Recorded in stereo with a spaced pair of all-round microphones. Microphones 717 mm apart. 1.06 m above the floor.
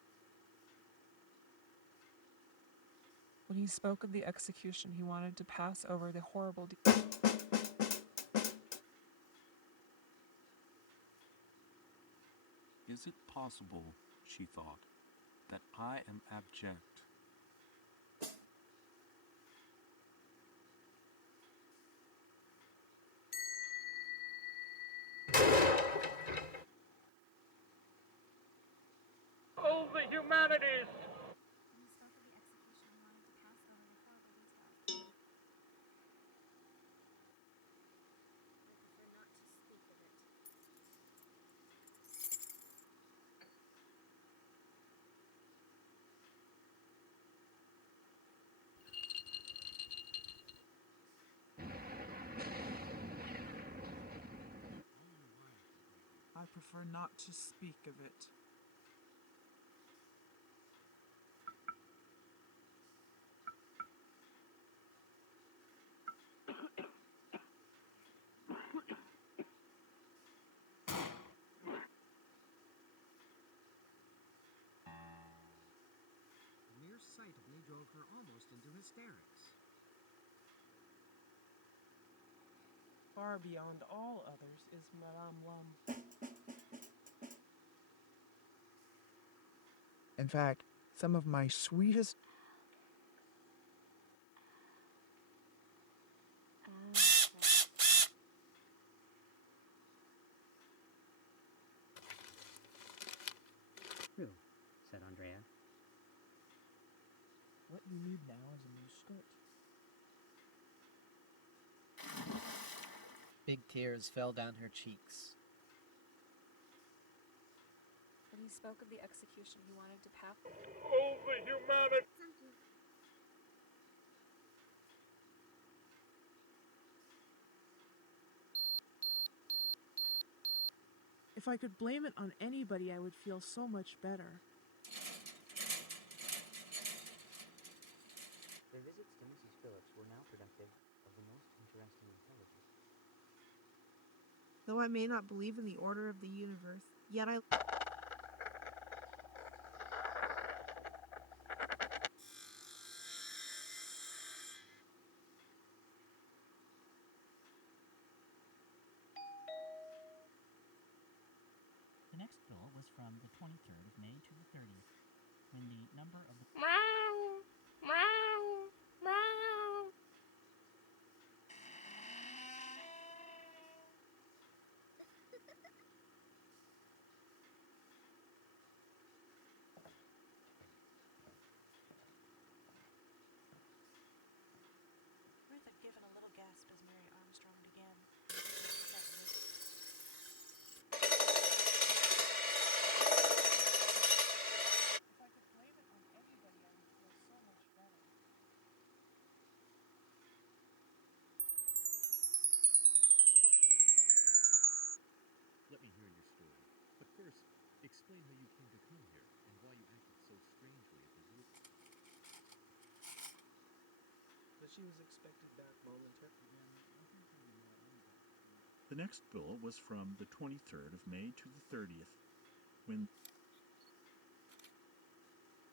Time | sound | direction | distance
3.5 | a woman speaking | 50° right (ahead or behind) | ?
6.8 | a snare drum | 70° left (ahead or behind) | ?
12.9 | a man speaking | 30° left (ahead or behind) | ?
18.2 | a snare drum | 65° right (ahead or behind) | ?
23.3 | a bell | 45° left (ahead or behind) | ?
25.3 | a door slam | 65° left (ahead or behind) | ?
29.6 | a shout | 60° right (ahead or behind) | ?
31.7 | a woman speaking | 25° left (ahead or behind) | ?
34.9 | a cowbell | 40° left (ahead or behind) | ?
38.7 | a woman speaking | 90° left | ?
40.5 | keys jangling | 30° left (ahead or behind) | ?
43.4 | a piano | 40° left (ahead or behind) | ?
48.8 | a rattle | 65° left (ahead or behind) | ?
51.6 | an explosion | 15° right (ahead or behind) | ?
54.9 | a man speaking | 15° left (ahead or behind) | ?
56.4 | a woman speaking | 25° left (ahead or behind) | ?
61.5 | knocking | 40° right (ahead or behind) | ?
66.5 | a cough | 25° left (ahead or behind) | ?
70.9 | a gunshot | 30° left (ahead or behind) | ?
74.9 | a piano | 35° right (ahead or behind) | ?
76.7 | a man speaking | 15° left (ahead or behind) | ?
83.2 | a woman speaking | 40° left (ahead or behind) | ?
85.9 | a snare drum | 10° right (ahead or behind) | ?
90.2 | a woman speaking | 60° left (ahead or behind) | ?
92.2 | whispering | 55° right (ahead or behind) | ?
96.9 | a drill | 50° right (ahead or behind) | ?
102.0 | crumpling | 75° left (ahead or behind) | ?
104.2 | a man speaking | 20° left (ahead or behind) | ?
107.7 | a man speaking | 50° left (ahead or behind) | ?
112.0 | a splash | 30° left (ahead or behind) | ?
113.5 | a man speaking | 50° right (ahead or behind) | ?
118.3 | a woman speaking | 65° left (ahead or behind) | ?
120.5 | a shout | 10° right (ahead or behind) | ?
122.2 | a woman speaking | 15° right (ahead or behind) | ?
128.6 | an alarm | 35° left (ahead or behind) | ?
131.4 | a woman speaking | 20° left (ahead or behind) | ?
134.8 | a rattle | 55° right (ahead or behind) | ?
138.7 | a man speaking | 70° right (ahead or behind) | ?
144.7 | a woman speaking | 20° right (ahead or behind) | ?
147.5 | a dropped coin | 45° left (ahead or behind) | ?
152.2 | sawing | centre (ahead or behind) | ?
159.2 | a doorbell | 50° left (ahead or behind) | ?
162.1 | a man speaking | 30° left (ahead or behind) | ?
166.6 | a cat meowing | 60° left (ahead or behind) | ?
171.5 | a squeak | 10° left (ahead or behind) | ?
175.0 | a giggle | 50° left (ahead or behind) | ?
179.8 | footsteps | 45° left (ahead or behind) | ?
185.5 | a woman speaking | 40° left (ahead or behind) | ?
188.3 | dishes clattering | 20° right (ahead or behind) | ?
190.9 | hammering | 50° left (ahead or behind) | ?
195.1 | a woman speaking | 50° left (ahead or behind) | ?
201.4 | a chime | 45° right (ahead or behind) | ?
205.7 | a man speaking | 15° right (ahead or behind) | ?
211.5 | cutlery clinking | 25° right (ahead or behind) | ?
214.6 | a man speaking | 75° right (ahead or behind) | ?
216.4 | a man speaking | 35° left (ahead or behind) | ?
218.9 | a man speaking | 20° right (ahead or behind) | ?
223.2 | a camera shutter | 75° right (ahead or behind) | ?